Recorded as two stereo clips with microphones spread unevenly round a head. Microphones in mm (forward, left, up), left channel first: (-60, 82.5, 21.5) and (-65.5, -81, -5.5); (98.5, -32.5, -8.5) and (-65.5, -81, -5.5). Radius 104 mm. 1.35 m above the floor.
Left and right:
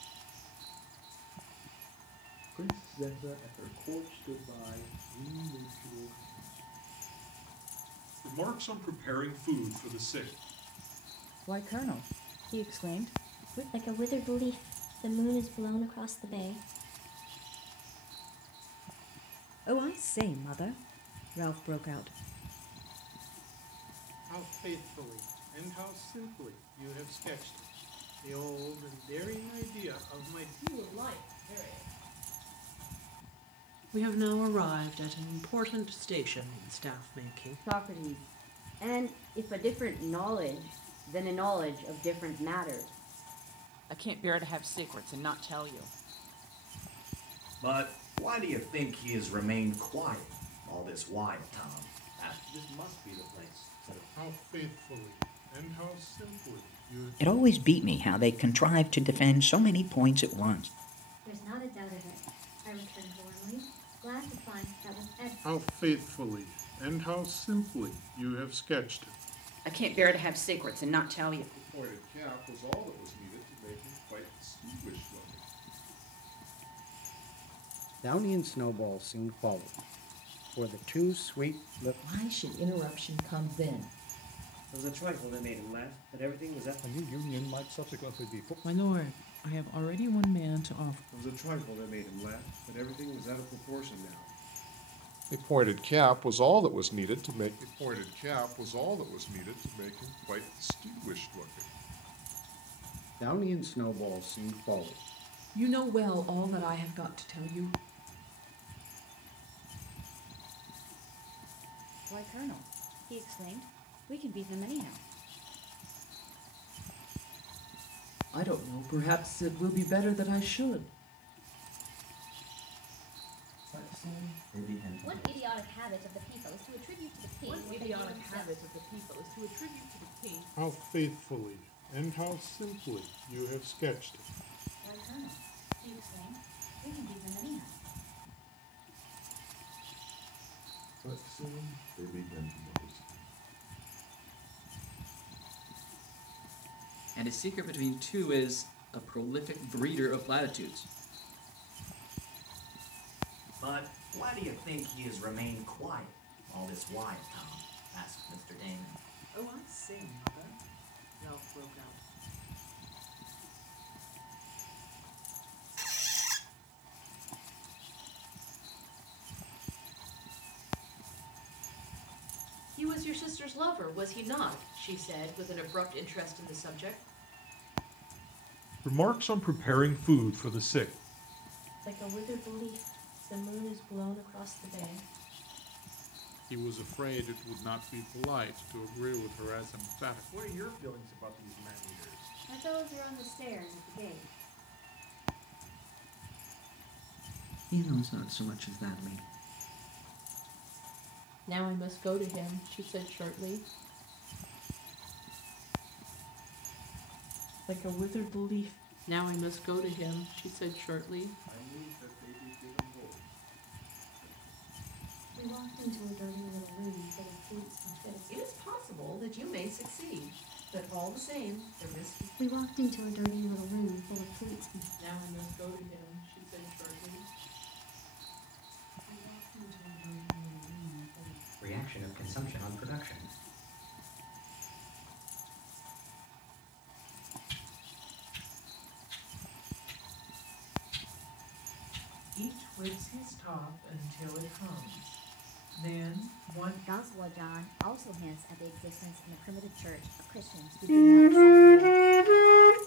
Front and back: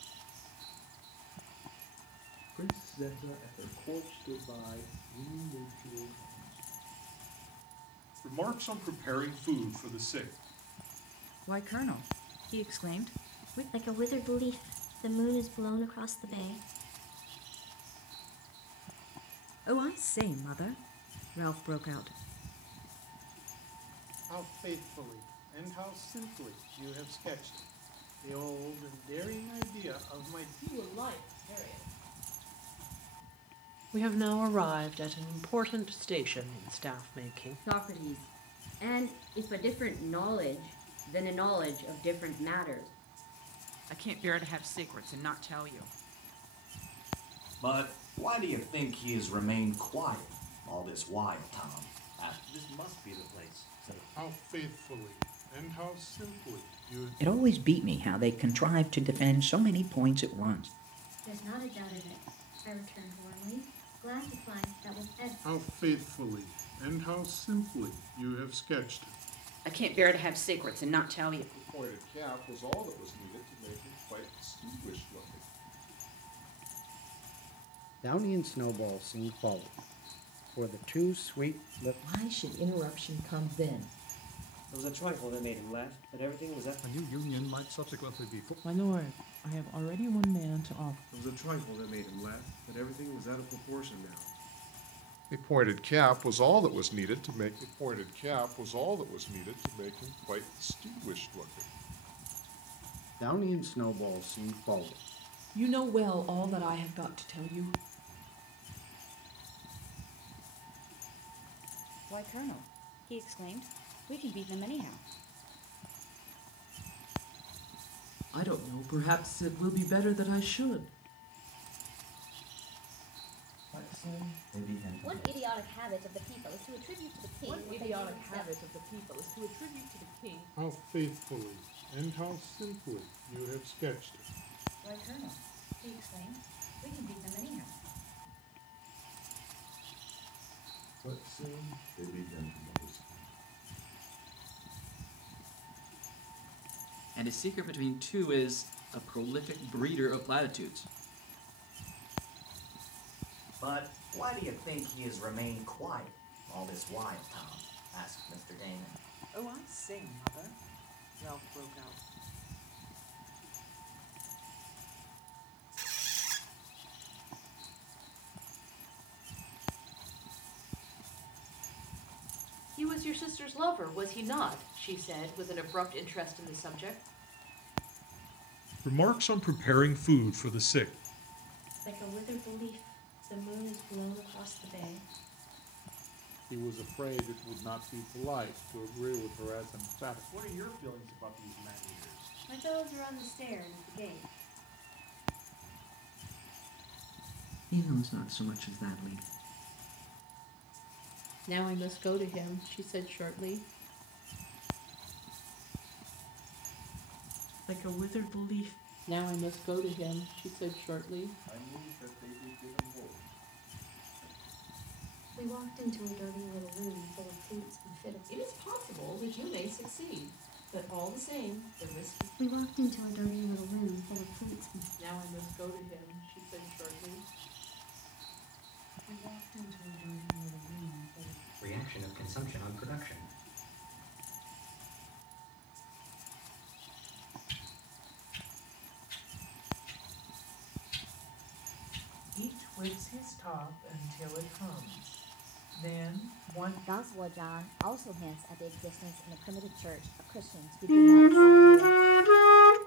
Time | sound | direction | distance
2.5 | a man speaking | 10° right | 1.6 m
8.2 | a man speaking | 85° right | 3 m
11.5 | a woman speaking | 15° left | 0.9 m
13.7 | a woman speaking | 20° left | 1.5 m
19.7 | a woman speaking | 35° left | 0.7 m
24.3 | a man speaking | 95° right | 3 m
30.6 | a woman speaking | 35° right | 2 m
33.9 | a woman speaking | 80° right | 1.9 m
37.7 | a man speaking | 5° right | 1.6 m
43.9 | a woman speaking | 155° right | 1.0 m
47.6 | a man speaking | 40° right | 4 m
52.5 | a man speaking | 25° right | 2.5 m
54.1 | a man speaking | 70° right | 3 m
57.2 | a man speaking | 135° left | 0.7 m
61.2 | a woman speaking | 5° right | 4.5 m
65.4 | a man speaking | 175° right | 2 m
69.7 | a woman speaking | 125° right | 2 m
71.5 | a man speaking | 40° right | 2.5 m
78.0 | a man speaking | 60° left | 0.6 m
82.0 | a woman speaking | 130° right | 1.6 m
84.7 | a man speaking | 40° right | 2.5 m
86.8 | a man speaking | 35° left | 0.7 m
88.6 | a woman speaking | 105° left | 0.6 m
91.1 | a man speaking | 40° left | 1.9 m
95.3 | a man speaking | 150° right | 0.8 m
97.6 | a man speaking | 110° right | 1.4 m
103.2 | a man speaking | 40° left | 1.2 m
105.5 | a woman speaking | 115° right | 2 m
112.1 | a woman speaking | 35° right | 1.1 m
118.3 | a woman speaking | 40° left | 1.6 m
123.7 | a man speaking | 25° right | 9 m
125.0 | a woman speaking | 100° right | 1.7 m
127.4 | a woman speaking | 95° right | 1.9 m
130.6 | a man speaking | 135° left | 0.9 m
134.8 | a woman speaking | 70° right | 7 m
141.0 | a man speaking | 20° right | 4.5 m
147.2 | a man speaking | 45° left | 1.3 m
153.6 | a man speaking | 55° right | 5.5 m
159.3 | a woman speaking | 75° right | 3 m
165.8 | a squeak | 165° right | 2.5 m
172.8 | a woman speaking | 65° right | 4 m
178.8 | a man speaking | straight ahead | 0.8 m
181.8 | a woman speaking | 20° right | 6.5 m
186.5 | a man speaking | 90° left | 1.0 m
190.3 | a man speaking | 115° right | 2.5 m
192.5 | a woman speaking | 25° right | 4.5 m
197.7 | a man speaking | 50° left | 1.5 m
201.5 | a woman speaking | 25° right | 1.8 m
207.7 | a woman speaking | 15° left | 1.9 m
209.1 | a woman speaking | 85° left | 1.1 m
211.5 | a man speaking | 55° right | 8 m
215.4 | a woman speaking | 75° right | 5 m
218.3 | a woman speaking | 40° right | 6.5 m
222.4 | a woman speaking | 55° left | 1.8 m
225.0 | a woman speaking | 65° right | 5.5 m
229.1 | a woman speaking | 70° right | 8.5 m
231.6 | a man speaking | 40° left | 4.5 m
237.5 | a whoosh | 15° right | 7 m
242.3 | a woman speaking | 55° right | 7.5 m
246.8 | a woman speaking | 100° right | 1.1 m
250.9 | a flute | 35° left | 0.7 m